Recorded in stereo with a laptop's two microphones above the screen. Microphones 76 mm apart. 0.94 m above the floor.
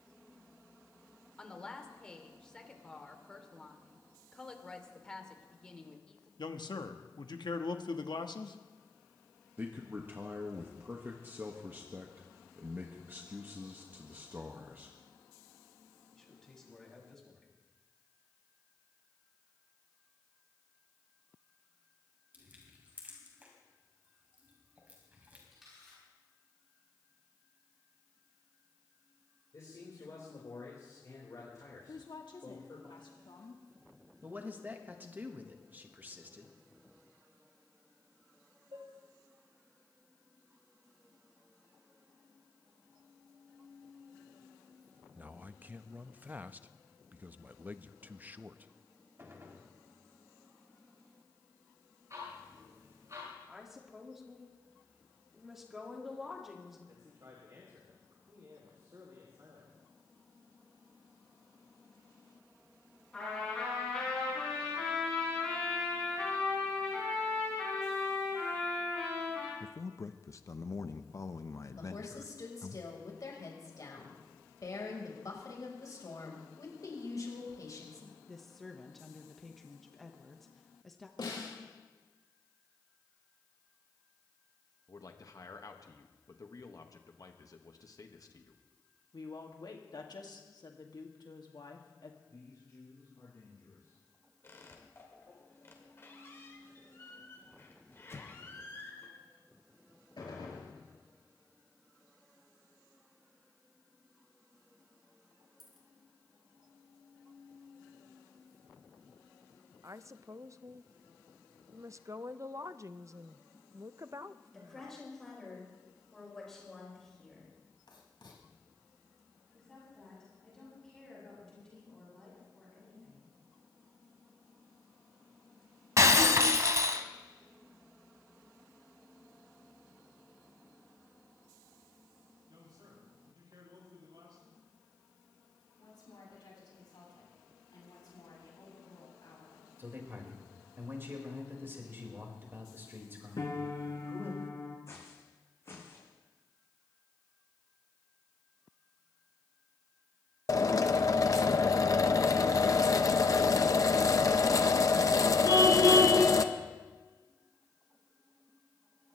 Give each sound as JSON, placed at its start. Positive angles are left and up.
{"t": 1.4, "sound": "a woman speaking", "side_deg": 10, "distance_m": 2.5}
{"t": 6.4, "sound": "a man speaking", "side_deg": 75, "distance_m": 1.1}
{"t": 9.6, "sound": "a man speaking", "side_deg": -25, "distance_m": 1.4}
{"t": 16.1, "sound": "a man speaking", "side_deg": 5, "distance_m": 6.0}
{"t": 22.3, "sound": "crushing", "side_deg": -20, "distance_m": 3.0}
{"t": 25.5, "sound": "a camera shutter", "side_deg": -5, "distance_m": 9.0}
{"t": 29.5, "sound": "a man speaking", "side_deg": 50, "distance_m": 4.0}
{"t": 31.9, "sound": "a woman speaking", "side_deg": 80, "distance_m": 1.5}
{"t": 34.2, "sound": "a man speaking", "side_deg": -25, "distance_m": 1.2}
{"t": 38.7, "sound": "dishes clattering", "side_deg": -85, "distance_m": 3.0}
{"t": 45.1, "sound": "a man speaking", "side_deg": -25, "distance_m": 0.8}
{"t": 49.2, "sound": "a gunshot", "side_deg": -35, "distance_m": 1.5}
{"t": 52.1, "sound": "ticking", "side_deg": -45, "distance_m": 6.5}
{"t": 53.5, "sound": "a woman speaking", "side_deg": -5, "distance_m": 1.8}
{"t": 56.9, "sound": "a man speaking", "side_deg": -50, "distance_m": 2.5}
{"t": 63.1, "sound": "a trumpet", "side_deg": 10, "distance_m": 6.0}
{"t": 69.6, "sound": "a man speaking", "side_deg": 45, "distance_m": 0.6}
{"t": 71.8, "sound": "a woman speaking", "side_deg": 50, "distance_m": 4.0}
{"t": 78.3, "sound": "a woman speaking", "side_deg": 5, "distance_m": 1.0}
{"t": 81.2, "sound": "a snare drum", "side_deg": 70, "distance_m": 4.0}
{"t": 84.9, "sound": "a man speaking", "side_deg": 50, "distance_m": 1.3}
{"t": 89.1, "sound": "a woman speaking", "side_deg": 65, "distance_m": 1.9}
{"t": 92.3, "sound": "a man speaking", "side_deg": 45, "distance_m": 3.5}
{"t": 94.4, "sound": "a squeak", "side_deg": 35, "distance_m": 1.8}
{"t": 98.1, "sound": "an explosion", "side_deg": 35, "distance_m": 0.8}
{"t": 100.2, "sound": "a gunshot", "side_deg": 75, "distance_m": 6.0}
{"t": 105.6, "sound": "a dropped coin", "side_deg": 0, "distance_m": 3.5}
{"t": 109.8, "sound": "a woman speaking", "side_deg": -40, "distance_m": 0.5}
{"t": 114.5, "sound": "a woman speaking", "side_deg": 5, "distance_m": 5.0}
{"t": 117.9, "sound": "writing", "side_deg": 80, "distance_m": 4.5}
{"t": 119.5, "sound": "a woman speaking", "side_deg": 10, "distance_m": 8.5}
{"t": 126.0, "sound": "breaking glass", "side_deg": -45, "distance_m": 1.1}
{"t": 132.5, "sound": "a man speaking", "side_deg": -85, "distance_m": 6.0}
{"t": 135.8, "sound": "a woman speaking", "side_deg": 70, "distance_m": 7.5}
{"t": 139.8, "sound": "a man speaking", "side_deg": -30, "distance_m": 4.0}
{"t": 143.4, "sound": "a piano", "side_deg": 60, "distance_m": 1.9}
{"t": 144.9, "sound": "footsteps", "side_deg": 45, "distance_m": 4.0}
{"t": 150.5, "sound": "a drill", "side_deg": 50, "distance_m": 0.8}
{"t": 155.4, "sound": "a car horn", "side_deg": -55, "distance_m": 4.0}